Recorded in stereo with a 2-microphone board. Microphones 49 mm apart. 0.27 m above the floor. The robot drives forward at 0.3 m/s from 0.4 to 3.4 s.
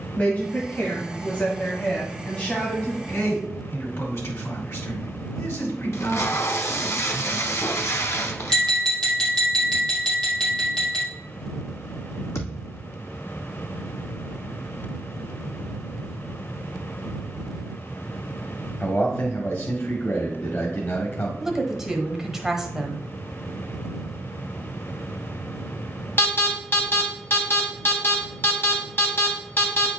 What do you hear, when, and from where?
0.2 s a woman speaking: 30° left (ahead or behind), 1.1 m; by 3.0 s 20° left (ahead or behind), 1.6 m
3.1 s a man speaking: 60° left (ahead or behind), 2.5 m
5.9 s tape being pulled: 60° left (ahead or behind), 0.9 m
8.5 s tapping: 10° left (ahead or behind), 3 m
12.3 s a thud: 60° left (ahead or behind), 2 m
18.8 s a man speaking: 40° left (ahead or behind), 1.1 m
21.4 s a woman speaking: 10° right (ahead or behind), 1.1 m
26.2 s an alarm: 45° left (ahead or behind), 1.3 m